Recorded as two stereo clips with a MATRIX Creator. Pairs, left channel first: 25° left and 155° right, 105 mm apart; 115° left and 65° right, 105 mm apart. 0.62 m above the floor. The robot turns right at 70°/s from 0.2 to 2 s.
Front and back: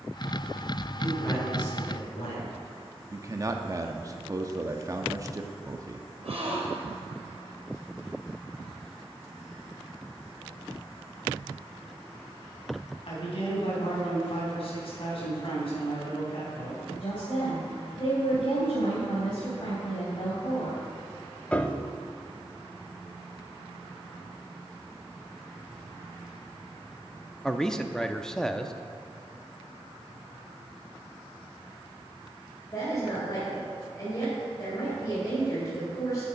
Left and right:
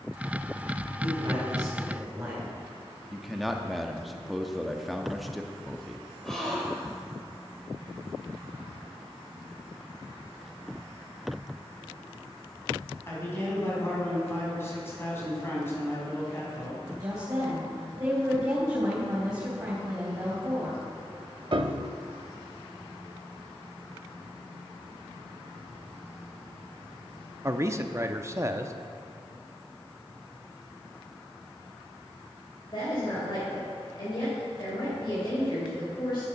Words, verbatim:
Good likeness to the blank. You cannot, madam, suppose what I found much difficulty. I began by borrowing five or six thousand francs on my little capital. Just then, they were again joined by Mister Franklin and Belcour. A recent writer says, "That is not likely, and yet there might be a danger to the poor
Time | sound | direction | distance
1.0 | a man speaking | 65° right | 4.5 m
3.1 | a man speaking | 155° right | 0.8 m
6.2 | a gasp | 160° right | 3 m
13.1 | a man speaking | 50° left | 4 m
17.0 | a woman speaking | 10° right | 3.5 m
21.5 | a piano | 50° right | 0.5 m
27.4 | a man speaking | 55° right | 0.6 m
32.7 | a woman speaking | 75° left | 3.5 m